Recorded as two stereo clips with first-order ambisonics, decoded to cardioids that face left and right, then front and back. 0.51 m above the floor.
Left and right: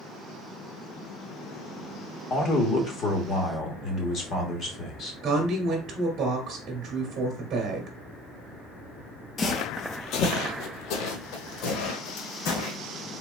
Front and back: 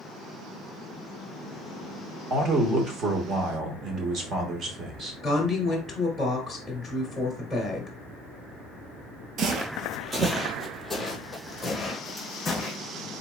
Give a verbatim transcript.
Otto looked for a while into his father's face. Gandhi went to a box and drew forth a bag.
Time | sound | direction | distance
2.3 | a man speaking | 135° left | 1.1 m
5.2 | a woman speaking | 95° right | 1.2 m
9.4 | footsteps | 150° left | 0.6 m